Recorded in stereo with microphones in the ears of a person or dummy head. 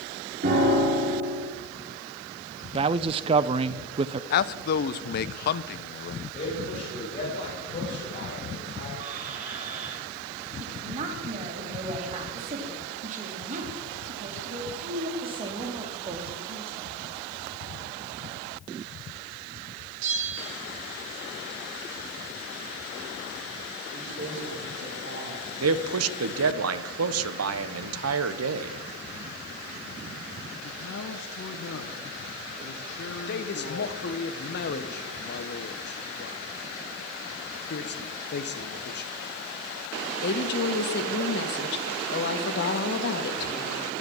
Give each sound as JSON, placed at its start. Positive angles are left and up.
{"t": 0.4, "sound": "a piano", "side_deg": -50, "distance_m": 9.5}
{"t": 2.7, "sound": "a man speaking", "side_deg": -35, "distance_m": 0.6}
{"t": 4.3, "sound": "a man speaking", "side_deg": 55, "distance_m": 0.6}
{"t": 6.3, "sound": "a man speaking", "side_deg": 40, "distance_m": 5.0}
{"t": 9.0, "sound": "a squeak", "side_deg": -45, "distance_m": 4.0}
{"t": 10.6, "sound": "a woman speaking", "side_deg": -45, "distance_m": 3.5}
{"t": 15.2, "sound": "a woman speaking", "side_deg": -30, "distance_m": 2.5}
{"t": 20.0, "sound": "a bell", "side_deg": -70, "distance_m": 6.0}
{"t": 23.9, "sound": "a man speaking", "side_deg": -60, "distance_m": 6.0}
{"t": 25.6, "sound": "a man speaking", "side_deg": -80, "distance_m": 1.1}
{"t": 30.6, "sound": "a man speaking", "side_deg": 75, "distance_m": 1.4}
{"t": 33.3, "sound": "a man speaking", "side_deg": 60, "distance_m": 1.1}
{"t": 40.2, "sound": "a woman speaking", "side_deg": 55, "distance_m": 1.8}